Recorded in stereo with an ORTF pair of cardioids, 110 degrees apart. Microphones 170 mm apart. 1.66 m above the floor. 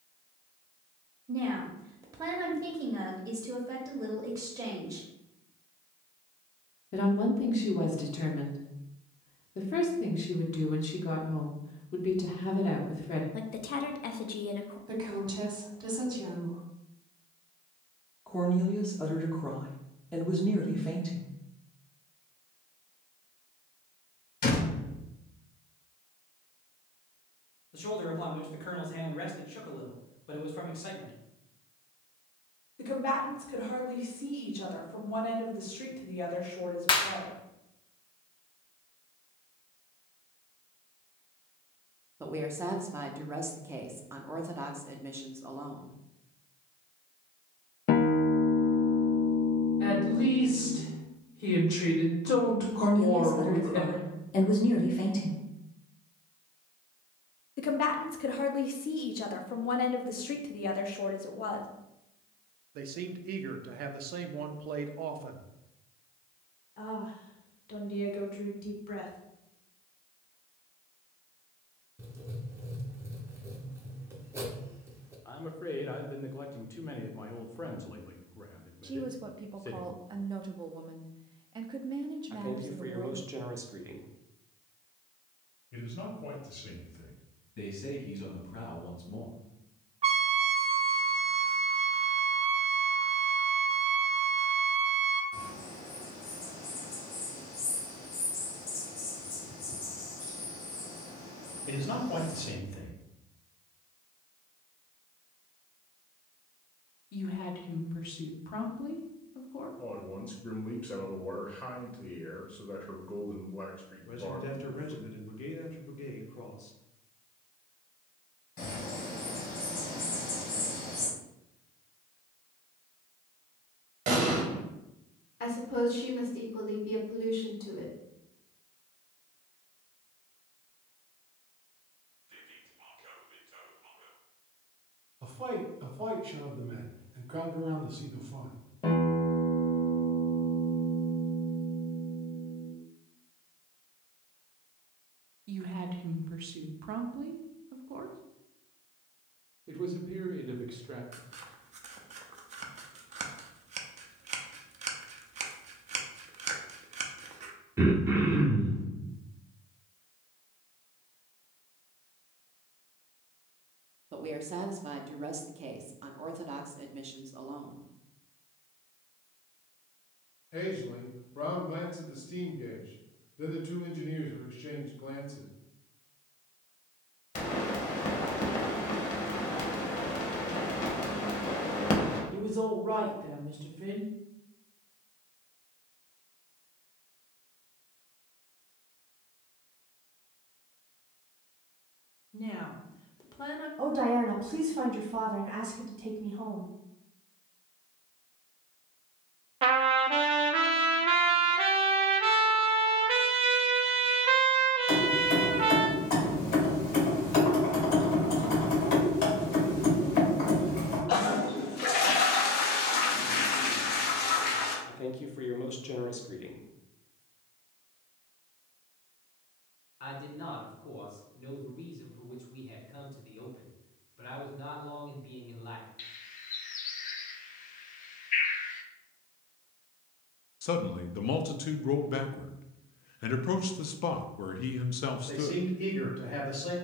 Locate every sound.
1.3 s a woman speaking: 20° right, 0.9 m
6.9 s a woman speaking: 45° left, 0.7 m
13.3 s a woman speaking: 60° left, 0.6 m
14.9 s a woman speaking: 25° right, 1.0 m
18.3 s a woman speaking: 5° left, 0.6 m
24.4 s a door slam: 65° left, 1.8 m
27.7 s a man speaking: 65° left, 1.2 m
32.8 s a woman speaking: 65° left, 1.2 m
36.9 s a clap: 30° left, 0.6 m
42.2 s a woman speaking: 15° right, 0.6 m
47.9 s a guitar: 60° left, 0.5 m
49.8 s a woman speaking: 70° left, 1.5 m
52.8 s a woman speaking: 50° left, 0.9 m
57.6 s a woman speaking: 65° left, 0.7 m
62.8 s a man speaking: 65° right, 0.5 m
66.8 s a woman speaking: 55° left, 1.1 m
72.0 s writing: 15° right, 0.7 m
75.2 s a man speaking: 15° left, 0.7 m
78.8 s a woman speaking: 30° right, 0.5 m
82.3 s a man speaking: 20° right, 0.6 m
85.7 s a man speaking: 65° left, 1.6 m
87.6 s a man speaking: 70° left, 1.8 m
90.0 s a trumpet: 40° right, 0.5 m
95.3 s a bird: 60° left, 1.6 m
101.7 s a man speaking: 60° left, 1.4 m
107.1 s a woman speaking: 65° left, 0.9 m
109.8 s a man speaking: 10° left, 0.8 m
114.0 s a man speaking: 45° left, 0.8 m
118.6 s a bird: 65° left, 1.7 m
124.1 s an explosion: 45° right, 1.0 m
125.4 s a woman speaking: 70° left, 1.3 m
132.3 s whispering: 35° right, 0.9 m
135.2 s a man speaking: 35° right, 1.0 m
138.8 s a guitar: 30° left, 0.9 m
145.5 s a woman speaking: 70° right, 0.6 m
149.7 s a man speaking: 30° right, 0.8 m
151.1 s scissors: 45° right, 0.5 m
157.8 s throat clearing: 20° right, 0.7 m
164.1 s a woman speaking: 40° right, 0.6 m
170.5 s a man speaking: 70° left, 1.6 m
177.3 s a pop: 45° left, 1.1 m
182.3 s a woman speaking: 50° right, 0.8 m
192.3 s a woman speaking: 25° left, 0.8 m
193.8 s a woman speaking: 45° right, 1.2 m
199.6 s a trumpet: 35° right, 0.5 m
204.9 s keys jangling: 70° left, 1.6 m
211.1 s a toilet flushing: 65° left, 0.7 m
214.9 s a man speaking: 45° left, 0.8 m
220.0 s a man speaking: 60° left, 1.7 m
226.0 s a bird: 50° left, 0.5 m
230.6 s a man speaking: 65° left, 0.5 m
235.3 s a man speaking: 65° left, 1.5 m